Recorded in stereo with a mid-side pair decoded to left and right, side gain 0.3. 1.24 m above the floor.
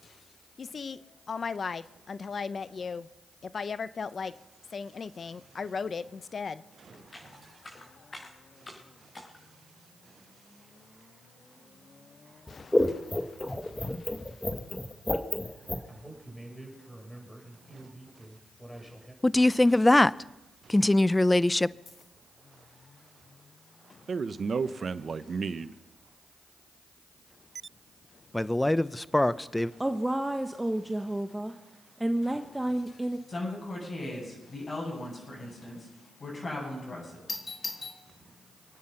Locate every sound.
0.6 s a woman speaking: 55° left, 0.6 m
7.1 s footsteps: 35° left, 5.5 m
12.5 s scissors: 20° left, 1.6 m
15.9 s a man speaking: 10° left, 6.5 m
19.2 s a woman speaking: 20° left, 0.5 m
21.9 s a dropped coin: 65° left, 9.5 m
24.1 s a man speaking: 55° right, 0.9 m
28.3 s a man speaking: 15° left, 0.7 m
29.8 s a woman speaking: 10° right, 1.1 m
33.3 s a woman speaking: 50° left, 8 m
37.3 s a doorbell: 45° left, 3 m